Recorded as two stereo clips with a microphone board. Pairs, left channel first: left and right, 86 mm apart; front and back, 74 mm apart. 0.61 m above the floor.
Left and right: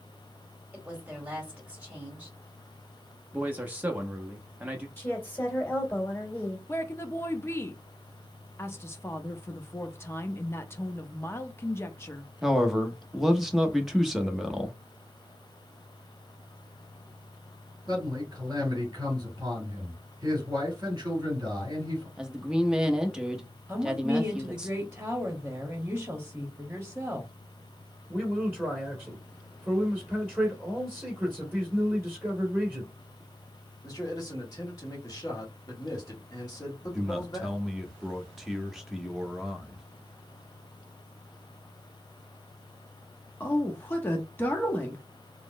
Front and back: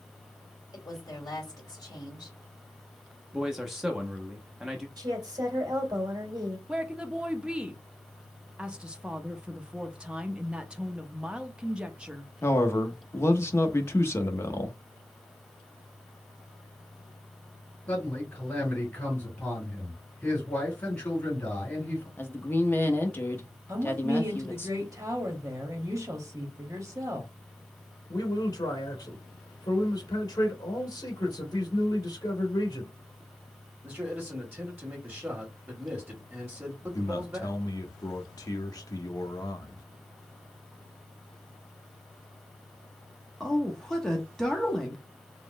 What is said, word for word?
It was their last exchange. Boys are so unruly, and I do... She had set her elbow on her knee. Where can the boy be? Asked his father for the fourth time in that tone of mild conjecture. However, let us not be too sentimental. Suddenly, calamity comes upon him. His wife and children die, and he... As the green man entered, Come Daddy with Matthew me into the great tower there, and you shall see for yourself. We will try, Axel, for we must penetrate all secrets of these newly discovered regions. Mister Edison attempted to make the shot, but missed it, and said, put the balls back. You must tell me it brought tears to your eye. Oh, what a darling!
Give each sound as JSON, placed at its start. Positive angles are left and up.
{"t": 0.7, "sound": "a woman speaking", "azimuth_deg": -20, "distance_m": 2.0}
{"t": 3.3, "sound": "a man speaking", "azimuth_deg": -105, "distance_m": 0.6}
{"t": 5.0, "sound": "a woman speaking", "azimuth_deg": 155, "distance_m": 1.6}
{"t": 6.7, "sound": "a woman speaking", "azimuth_deg": 115, "distance_m": 0.6}
{"t": 12.4, "sound": "a man speaking", "azimuth_deg": -10, "distance_m": 0.7}
{"t": 17.9, "sound": "a man speaking", "azimuth_deg": -55, "distance_m": 2.5}
{"t": 22.2, "sound": "a woman speaking", "azimuth_deg": -20, "distance_m": 0.7}
{"t": 23.7, "sound": "a woman speaking", "azimuth_deg": -150, "distance_m": 1.0}
{"t": 28.1, "sound": "a man speaking", "azimuth_deg": -30, "distance_m": 2.0}
{"t": 33.8, "sound": "a man speaking", "azimuth_deg": 120, "distance_m": 1.7}
{"t": 36.9, "sound": "a man speaking", "azimuth_deg": -5, "distance_m": 0.8}
{"t": 43.4, "sound": "a woman speaking", "azimuth_deg": 75, "distance_m": 0.8}